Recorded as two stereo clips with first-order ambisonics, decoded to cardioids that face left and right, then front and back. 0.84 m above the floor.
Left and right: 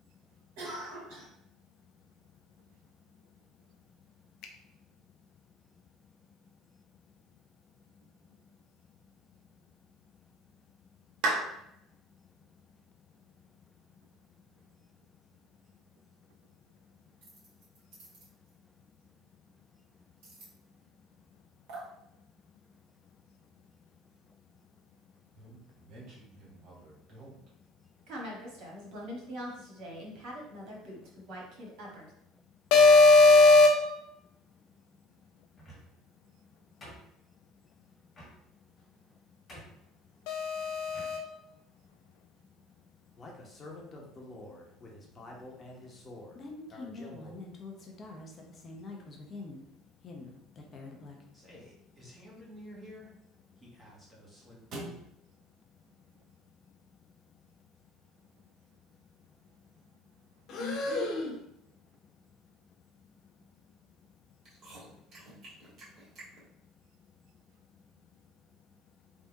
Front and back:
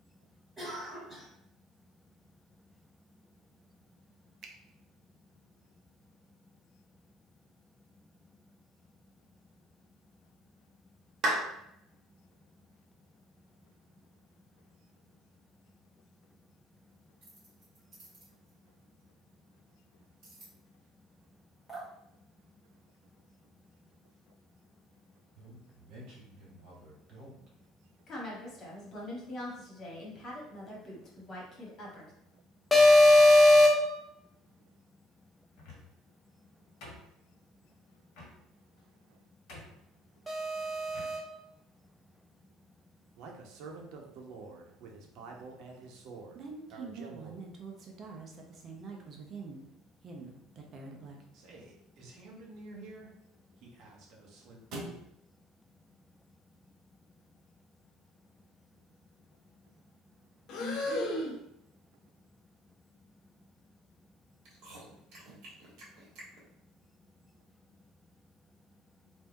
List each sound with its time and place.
0.6 s a cough: 95° right, 2.5 m
4.4 s a finger snap: 125° left, 0.5 m
11.2 s a clap: 120° right, 1.0 m
17.2 s keys jangling: 120° right, 1.9 m
21.7 s dripping: 80° right, 1.6 m
25.4 s a man speaking: 135° right, 2 m
28.1 s a woman speaking: 60° right, 1.4 m
32.7 s an alarm: 80° left, 0.6 m
35.6 s a cupboard door: 20° left, 1.6 m
40.3 s an alarm: 100° left, 0.9 m
43.2 s a man speaking: 160° left, 0.8 m
46.4 s a woman speaking: 140° left, 0.7 m
51.3 s a man speaking: 165° right, 0.8 m
54.7 s a thud: 140° right, 0.9 m
60.5 s breathing: 40° left, 0.7 m
64.5 s chewing: 145° right, 1.6 m